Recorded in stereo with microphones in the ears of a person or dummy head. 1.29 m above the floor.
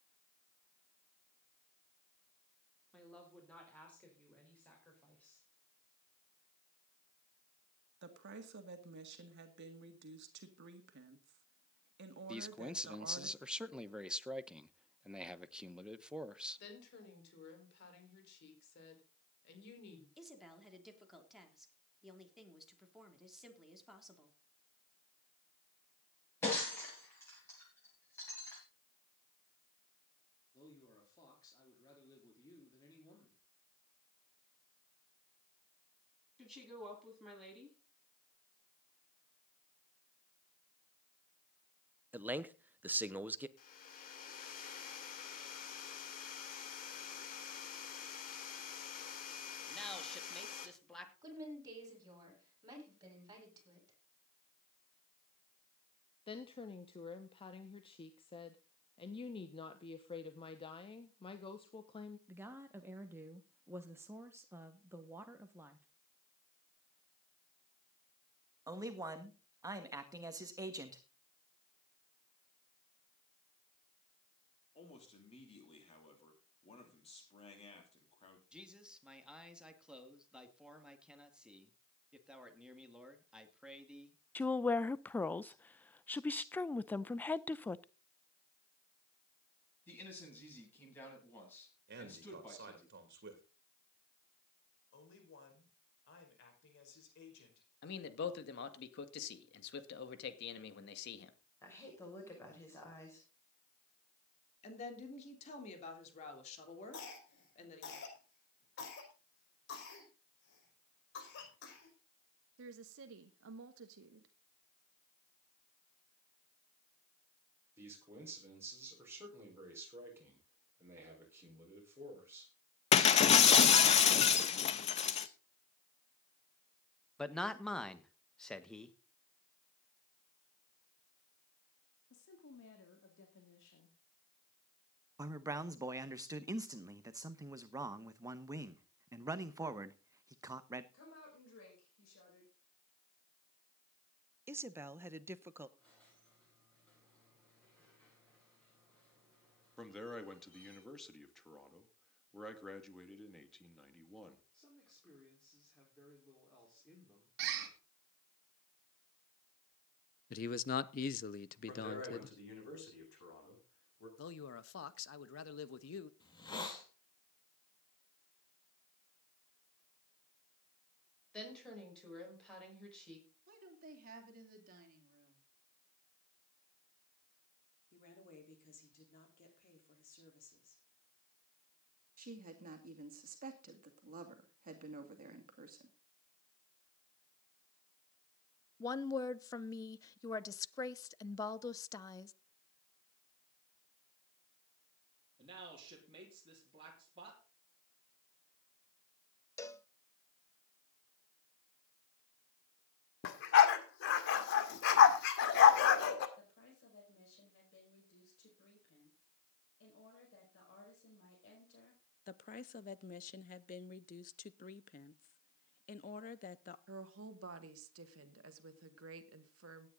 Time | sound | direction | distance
2.9 | a woman speaking | 10° left (ahead or behind) | 3 m
8.0 | a woman speaking | 60° right (ahead or behind) | 1.8 m
12.3 | a man speaking | 10° right (ahead or behind) | 0.8 m
16.6 | a woman speaking | 55° left (ahead or behind) | 4.5 m
20.2 | a woman speaking | 5° right (ahead or behind) | 3 m
26.4 | breaking glass | 10° left (ahead or behind) | 9 m
30.5 | a man speaking | 20° left (ahead or behind) | 3.5 m
36.4 | a woman speaking | 5° right (ahead or behind) | 8.5 m
42.1 | a man speaking | 15° right (ahead or behind) | 0.8 m
43.6 | a hair dryer | 55° left (ahead or behind) | 2 m
49.7 | a man speaking | centre (ahead or behind) | 3 m
51.2 | a woman speaking | 25° right (ahead or behind) | 8 m
56.3 | a woman speaking | 40° left (ahead or behind) | 1.0 m
62.3 | a woman speaking | 5° right (ahead or behind) | 1.2 m
68.7 | a man speaking | 10° right (ahead or behind) | 1.7 m
74.8 | a man speaking | 45° left (ahead or behind) | 3 m
78.5 | a man speaking | 10° right (ahead or behind) | 1.9 m
84.3 | a woman speaking | 15° left (ahead or behind) | 0.6 m
89.9 | a man speaking | 10° left (ahead or behind) | 9 m
91.9 | a man speaking | 55° right (ahead or behind) | 2.5 m
94.9 | a man speaking | 75° left (ahead or behind) | 5 m
97.8 | a man speaking | 55° left (ahead or behind) | 1.8 m
101.6 | a woman speaking | 25° left (ahead or behind) | 6 m
104.6 | a woman speaking | 35° left (ahead or behind) | 3.5 m
106.9 | a cough | 75° left (ahead or behind) | 5 m
112.6 | a woman speaking | 75° right (ahead or behind) | 1.1 m
117.8 | a man speaking | 20° right (ahead or behind) | 4.5 m
122.9 | breaking glass | 45° left (ahead or behind) | 0.8 m
127.2 | a man speaking | 10° left (ahead or behind) | 1.2 m
132.1 | a woman speaking | 80° left | 2.5 m
135.2 | a man speaking | 10° right (ahead or behind) | 0.9 m
140.9 | a woman speaking | 90° left | 6 m
144.5 | a woman speaking | 20° right (ahead or behind) | 0.8 m
145.8 | a squeak | 15° left (ahead or behind) | 5.5 m
149.8 | a man speaking | centre (ahead or behind) | 2 m
154.5 | a man speaking | centre (ahead or behind) | 4.5 m
157.4 | a bird | 60° right (ahead or behind) | 2 m
160.3 | a man speaking | 45° left (ahead or behind) | 0.8 m
161.7 | a man speaking | 80° left | 7.5 m
164.2 | a man speaking | 80° left | 1.1 m
166.2 | a hiss | 30° left (ahead or behind) | 2 m
171.3 | a woman speaking | centre (ahead or behind) | 5 m
173.5 | a woman speaking | 55° right (ahead or behind) | 3 m
177.9 | a woman speaking | 60° left (ahead or behind) | 4 m
182.2 | a woman speaking | 40° right (ahead or behind) | 2 m
188.8 | a woman speaking | 15° left (ahead or behind) | 0.7 m
195.4 | a man speaking | 35° right (ahead or behind) | 3 m
199.6 | a cowbell | 15° left (ahead or behind) | 0.5 m
203.2 | a dog barking | 65° left (ahead or behind) | 1.7 m
206.4 | a woman speaking | 70° left (ahead or behind) | 5.5 m
212.3 | a woman speaking | 45° left (ahead or behind) | 0.6 m
216.9 | a woman speaking | 80° right | 1.7 m